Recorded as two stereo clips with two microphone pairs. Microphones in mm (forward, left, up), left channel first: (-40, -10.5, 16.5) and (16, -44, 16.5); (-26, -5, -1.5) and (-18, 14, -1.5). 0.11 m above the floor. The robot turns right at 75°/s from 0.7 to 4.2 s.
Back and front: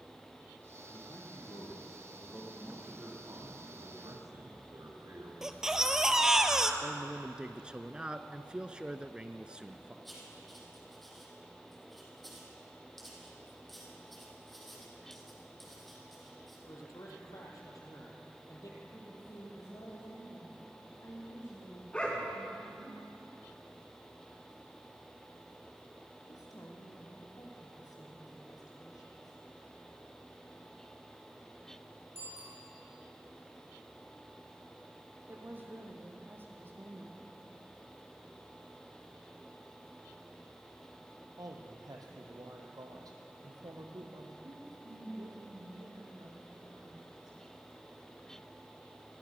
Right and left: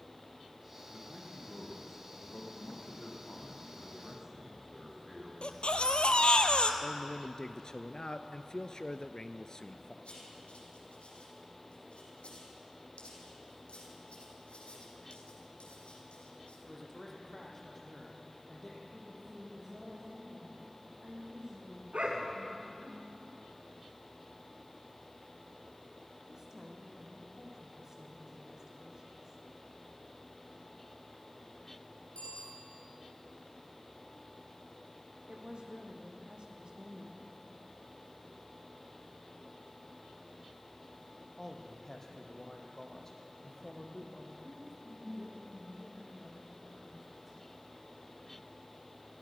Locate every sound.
0.9 s a man speaking: 105° left, 7.5 m; by 5.3 s 5° right, 7.5 m
5.4 s a baby crying: 110° right, 1.6 m
6.8 s a man speaking: 100° right, 1.3 m
10.1 s writing: 120° right, 6 m
16.7 s a man speaking: 175° left, 4.5 m
18.9 s a woman speaking: 135° left, 8.5 m
21.9 s a dog barking: 75° left, 7.5 m
26.3 s a woman speaking: 125° left, 5 m
32.1 s a bicycle bell: 90° right, 7.5 m
35.3 s a woman speaking: 25° left, 4.5 m
41.4 s a man speaking: 45° right, 4 m
44.4 s a woman speaking: 20° right, 7.5 m